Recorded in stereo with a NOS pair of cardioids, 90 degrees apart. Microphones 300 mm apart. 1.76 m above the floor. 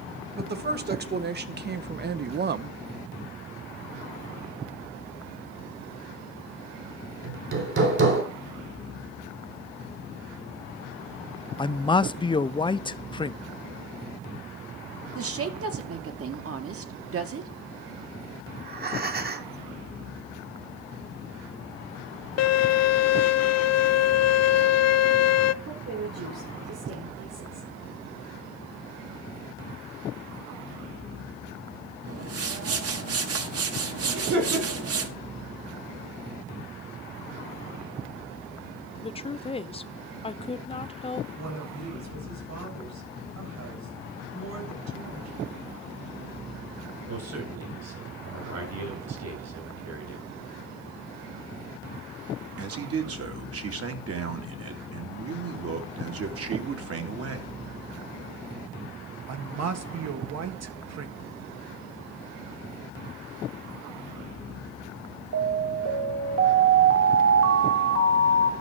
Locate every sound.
0.4 s a woman speaking: 35° right, 2 m; by 2.7 s 45° right, 0.6 m
7.2 s hammering: 45° right, 3.5 m
11.6 s a man speaking: 15° left, 0.7 m
15.2 s a woman speaking: 50° right, 2.0 m
18.6 s breathing: 30° right, 1.5 m
22.4 s a violin: 60° left, 0.6 m
25.6 s a woman speaking: 55° right, 6 m
32.1 s a whoosh: 50° right, 1.9 m
34.1 s laughter: 55° right, 6 m
39.0 s a woman speaking: 20° left, 1.0 m
41.3 s a woman speaking: 60° right, 7.5 m
47.1 s a man speaking: 60° right, 8.5 m
52.6 s a man speaking: 55° right, 2.5 m
59.3 s a man speaking: 60° right, 1.7 m
65.3 s an alarm: 50° right, 2.5 m